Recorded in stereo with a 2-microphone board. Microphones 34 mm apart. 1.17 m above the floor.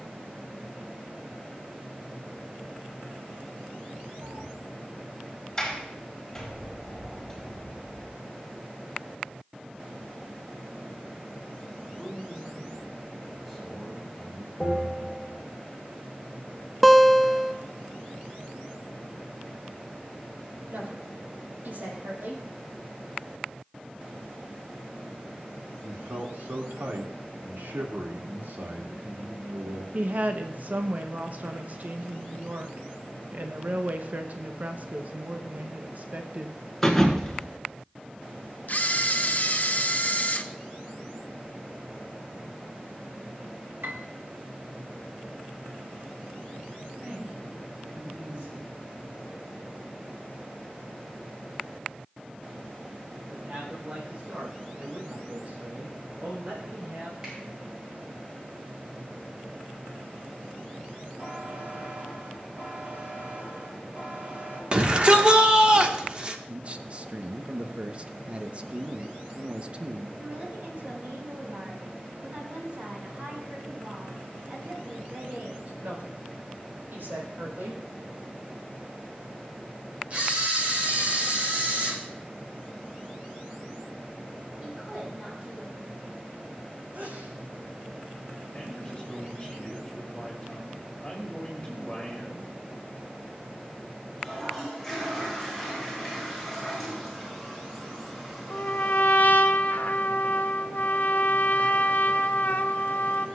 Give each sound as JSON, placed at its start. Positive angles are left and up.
{"t": 4.2, "sound": "a cat meowing", "side_deg": -70, "distance_m": 2.5}
{"t": 5.6, "sound": "a sliding door", "side_deg": 15, "distance_m": 4.0}
{"t": 11.9, "sound": "a man speaking", "side_deg": -10, "distance_m": 6.0}
{"t": 14.6, "sound": "a bell", "side_deg": -10, "distance_m": 4.0}
{"t": 16.8, "sound": "a guitar", "side_deg": 0, "distance_m": 0.6}
{"t": 20.7, "sound": "a woman speaking", "side_deg": -60, "distance_m": 4.0}
{"t": 25.8, "sound": "a man speaking", "side_deg": -70, "distance_m": 2.0}
{"t": 29.9, "sound": "a woman speaking", "side_deg": -50, "distance_m": 0.7}
{"t": 36.8, "sound": "a thud", "side_deg": 5, "distance_m": 1.6}
{"t": 38.7, "sound": "a camera shutter", "side_deg": 50, "distance_m": 0.6}
{"t": 43.8, "sound": "a piano", "side_deg": -75, "distance_m": 1.0}
{"t": 47.0, "sound": "a woman speaking", "side_deg": -30, "distance_m": 7.0}
{"t": 53.3, "sound": "a man speaking", "side_deg": -40, "distance_m": 3.5}
{"t": 57.2, "sound": "a finger snap", "side_deg": -25, "distance_m": 6.5}
{"t": 61.2, "sound": "a buzzer", "side_deg": -45, "distance_m": 4.0}
{"t": 64.7, "sound": "a shout", "side_deg": -30, "distance_m": 1.4}
{"t": 66.5, "sound": "a man speaking", "side_deg": -35, "distance_m": 0.7}
{"t": 70.2, "sound": "a woman speaking", "side_deg": -50, "distance_m": 5.5}
{"t": 75.8, "sound": "a woman speaking", "side_deg": -90, "distance_m": 3.5}
{"t": 80.1, "sound": "a camera shutter", "side_deg": -40, "distance_m": 4.5}
{"t": 84.6, "sound": "a woman speaking", "side_deg": -30, "distance_m": 7.0}
{"t": 86.9, "sound": "a sneeze", "side_deg": -55, "distance_m": 5.5}
{"t": 88.5, "sound": "a man speaking", "side_deg": 15, "distance_m": 3.0}
{"t": 94.2, "sound": "a toilet flushing", "side_deg": -5, "distance_m": 7.0}
{"t": 98.5, "sound": "a trumpet", "side_deg": 60, "distance_m": 0.7}